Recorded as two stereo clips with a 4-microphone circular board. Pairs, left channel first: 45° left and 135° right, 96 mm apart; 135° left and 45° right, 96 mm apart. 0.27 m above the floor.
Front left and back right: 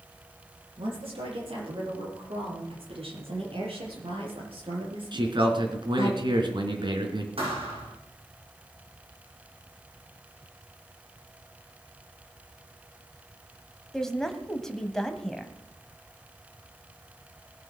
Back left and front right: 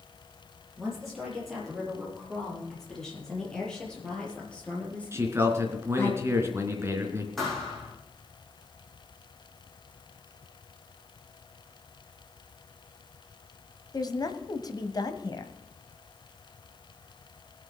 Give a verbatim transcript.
Once the story gets out, the river will crawl in expeditions, and the airships rise like a storm of mosquitoes. She felt at the point of tears when you bade her goodbye. There's nothing to be done here.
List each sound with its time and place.
0.8 s a woman speaking: 135° right, 8 m; by 6.1 s 155° right, 5 m
5.1 s a man speaking: 105° right, 3 m
7.4 s a thud: 140° right, 7.5 m
13.9 s a woman speaking: 125° left, 1.5 m